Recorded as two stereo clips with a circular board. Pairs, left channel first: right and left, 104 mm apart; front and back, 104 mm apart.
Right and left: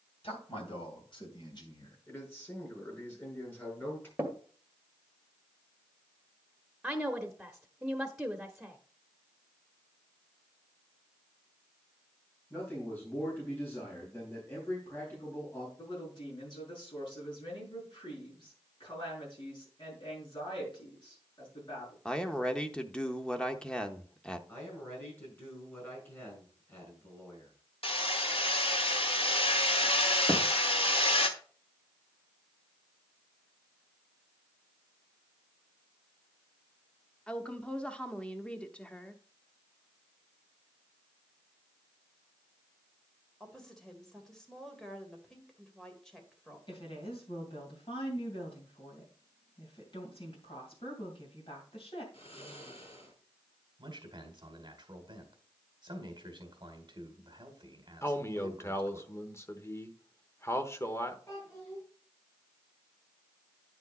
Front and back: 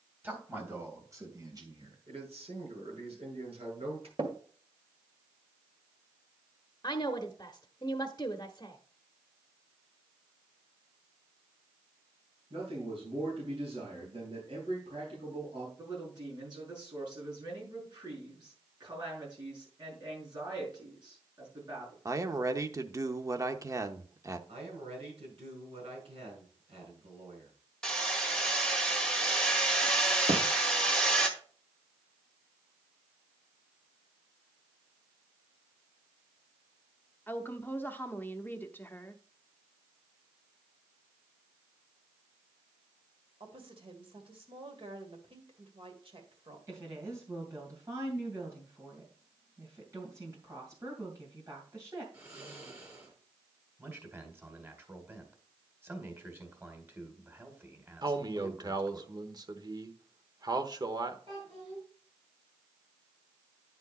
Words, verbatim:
"Stop, my dog," said the engineer. "It is singular. These Indians have no..." I know what is best, and you must do as I say. Nothing was more to be desired than that every practicable op- The little demons are the source of as many reprieves, calamities, and anxieties as the battle. I am ready to do what I can, add. I am ready to do what I can, added the lawyer. I will compose a homily and read it to her. Opposite him sat a small girl in a pink and white checked frock. If it is, we'll build a fine new building for you. If it don't seem to prosper, we'll give you back the ship. Much depends on the natural bent. Some natures incline to the healthy as... Tell me, O talisman, said he, how shall I...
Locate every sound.
0.2 s a man speaking: 110° right, 3 m; by 2.0 s 135° right, 3 m
2.1 s a man speaking: 160° right, 5 m
4.2 s tapping: 160° left, 1.8 m
6.8 s a woman speaking: 10° left, 0.9 m
12.5 s a man speaking: 160° right, 4 m
15.8 s a woman speaking: 135° right, 5.5 m
22.1 s a man speaking: 165° right, 0.7 m
24.5 s a man speaking: 160° right, 5.5 m
27.8 s hammering: 80° right, 1.7 m
30.3 s a thud: straight behind, 3 m
37.3 s a woman speaking: 30° right, 0.9 m
43.4 s a woman speaking: 175° right, 2 m
46.7 s a woman speaking: 120° right, 2.5 m
52.1 s snoring: 115° right, 3.5 m
53.8 s a man speaking: 120° left, 2 m
58.0 s a man speaking: 145° right, 1.0 m
61.3 s a child speaking: 150° right, 4.5 m